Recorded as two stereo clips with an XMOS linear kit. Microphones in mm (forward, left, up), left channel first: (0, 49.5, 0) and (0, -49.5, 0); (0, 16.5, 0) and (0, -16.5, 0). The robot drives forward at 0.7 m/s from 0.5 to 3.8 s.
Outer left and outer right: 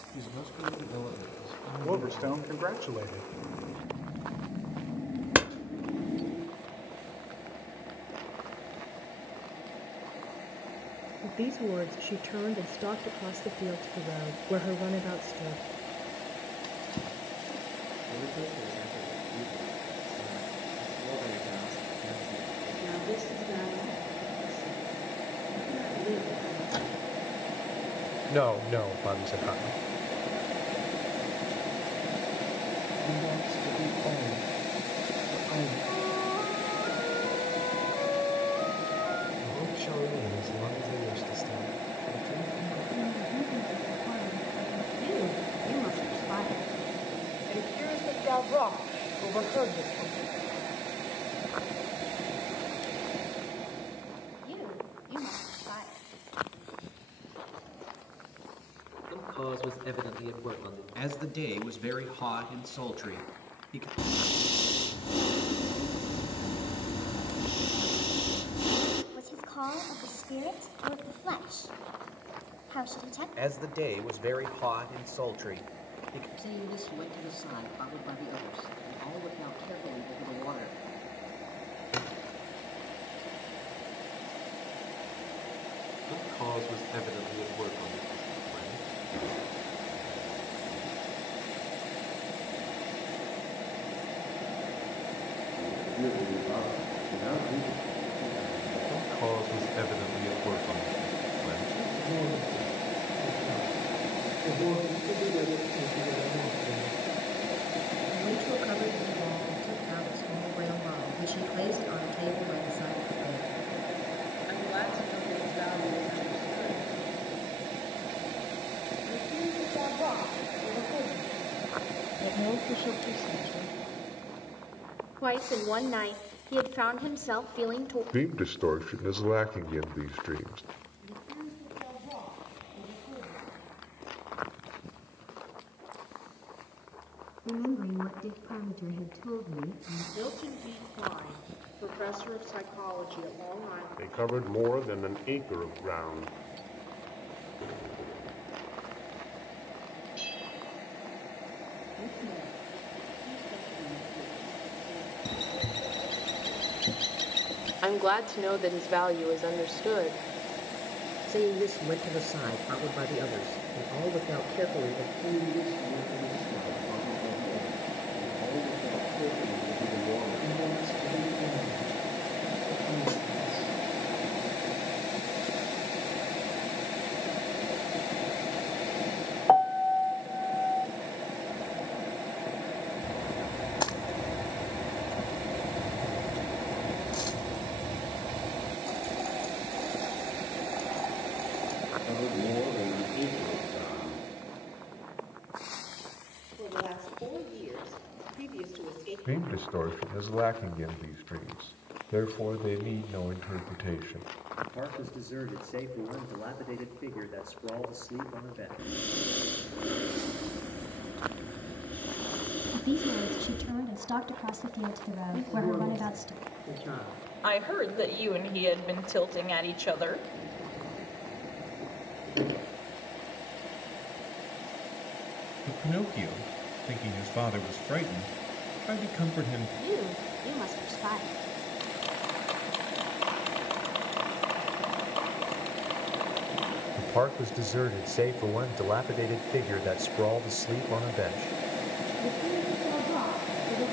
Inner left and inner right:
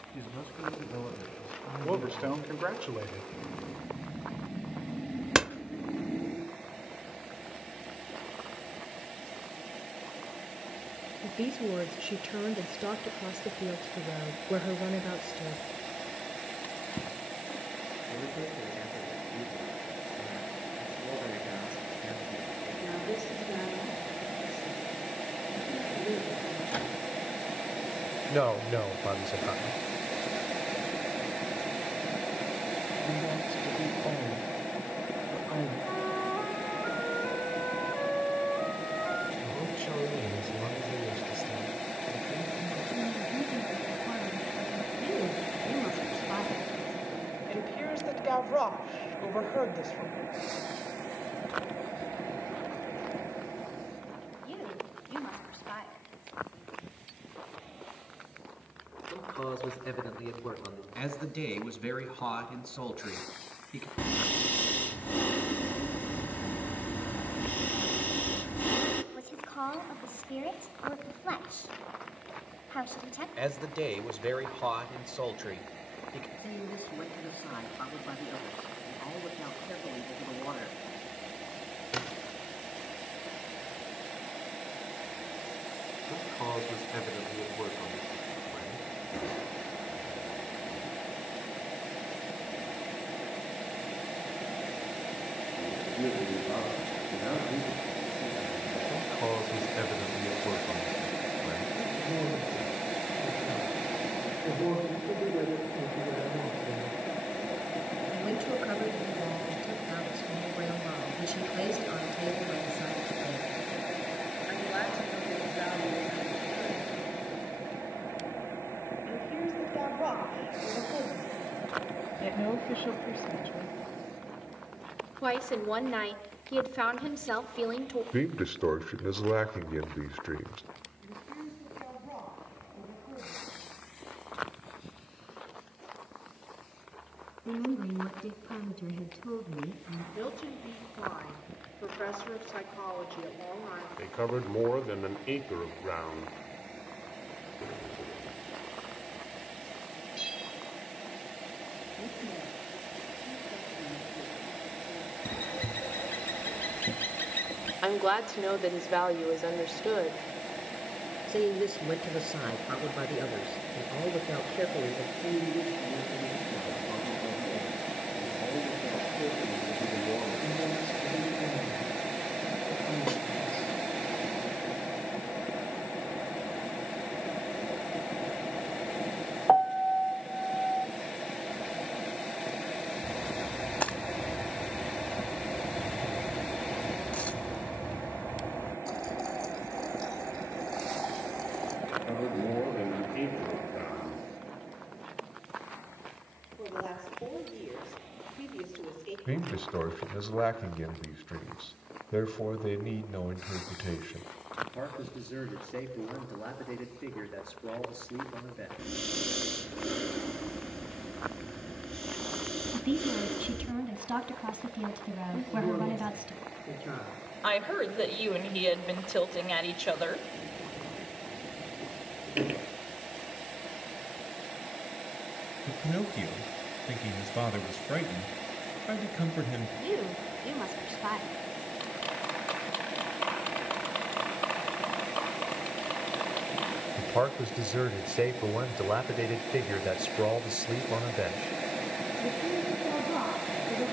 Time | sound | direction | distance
0.1 | a man speaking | 60° left (ahead or behind) | 2.5 m
1.8 | a man speaking | 35° right (ahead or behind) | 1.2 m
3.3 | a whoosh | 85° left | 6.5 m
5.3 | a door slam | 15° right (ahead or behind) | 0.7 m
11.2 | a woman speaking | 25° right (ahead or behind) | 1.2 m
16.6 | a drawer | 55° left (ahead or behind) | 1.7 m
18.1 | a man speaking | 30° right (ahead or behind) | 7.5 m
22.8 | a woman speaking | centre (ahead or behind) | 5.5 m
26.7 | a microwave | 45° left (ahead or behind) | 2.5 m
28.3 | a man speaking | 5° right (ahead or behind) | 0.8 m
33.0 | a woman speaking | 35° left (ahead or behind) | 1.2 m
35.9 | a flute | 60° left (ahead or behind) | 2 m
39.4 | a man speaking | 50° left (ahead or behind) | 3.5 m
42.9 | a woman speaking | 40° left (ahead or behind) | 2.5 m
45.0 | a woman speaking | 15° left (ahead or behind) | 1.8 m
47.5 | a woman speaking | 20° left (ahead or behind) | 1.4 m
54.4 | a woman speaking | 60° left (ahead or behind) | 2.5 m
59.1 | a man speaking | 70° left (ahead or behind) | 5 m
61.0 | a man speaking | 40° left (ahead or behind) | 3 m
64.0 | breathing | 70° left (ahead or behind) | 1.1 m
69.1 | a woman speaking | 60° left (ahead or behind) | 2.5 m
73.4 | a man speaking | 25° right (ahead or behind) | 1.0 m
76.4 | a man speaking | 60° left (ahead or behind) | 3.5 m
81.9 | a splash | 20° left (ahead or behind) | 1.3 m
86.1 | a man speaking | 55° left (ahead or behind) | 2.5 m
89.1 | crushing | 25° left (ahead or behind) | 8 m
95.6 | a man speaking | 25° left (ahead or behind) | 6 m
98.9 | a man speaking | centre (ahead or behind) | 1.1 m
101.8 | a woman speaking | 10° left (ahead or behind) | 8 m
108.1 | a woman speaking | 20° right (ahead or behind) | 4.5 m
114.5 | a woman speaking | 45° left (ahead or behind) | 5 m
119.1 | a woman speaking | 20° right (ahead or behind) | 7 m
122.2 | a woman speaking | 50° left (ahead or behind) | 1.7 m
125.2 | a woman speaking | 20° left (ahead or behind) | 1.4 m
128.1 | a man speaking | 5° right (ahead or behind) | 0.9 m
131.0 | a woman speaking | 25° right (ahead or behind) | 6.5 m
137.4 | a woman speaking | 35° left (ahead or behind) | 3 m
140.1 | a woman speaking | 70° left (ahead or behind) | 4.5 m
144.0 | a man speaking | 25° left (ahead or behind) | 1.1 m
147.6 | an explosion | 80° left | 6.5 m
150.2 | a bell | 10° right (ahead or behind) | 2.5 m
152.0 | a woman speaking | 15° left (ahead or behind) | 8.5 m
155.2 | a bird | 80° left | 1.0 m
157.8 | a woman speaking | 5° right (ahead or behind) | 0.9 m
161.3 | a man speaking | 20° right (ahead or behind) | 1.5 m
165.2 | a man speaking | 55° left (ahead or behind) | 5.5 m
170.4 | a woman speaking | 30° left (ahead or behind) | 9 m
173.1 | a snare drum | 25° left (ahead or behind) | 1.6 m
179.5 | a piano | 5° left (ahead or behind) | 0.5 m
183.0 | a splash | 45° left (ahead or behind) | 0.6 m
188.8 | boiling | 15° left (ahead or behind) | 2.5 m
191.9 | a man speaking | 55° left (ahead or behind) | 8.5 m
196.6 | a woman speaking | 5° left (ahead or behind) | 8.5 m
199.3 | a man speaking | 20° left (ahead or behind) | 1.3 m
204.6 | a man speaking | 25° left (ahead or behind) | 5 m
208.8 | breathing | 15° left (ahead or behind) | 1.9 m
212.7 | a woman speaking | 35° right (ahead or behind) | 2 m
215.3 | a woman speaking | 5° left (ahead or behind) | 4.5 m
217.4 | a woman speaking | 35° left (ahead or behind) | 1.4 m
220.3 | a sliding door | 40° right (ahead or behind) | 3 m
225.7 | a man speaking | 20° left (ahead or behind) | 2 m
229.8 | a woman speaking | 40° right (ahead or behind) | 1.0 m
231.8 | a clap | 85° left | 9.5 m
237.0 | a man speaking | 30° right (ahead or behind) | 0.9 m
242.2 | a woman speaking | 35° left (ahead or behind) | 5.5 m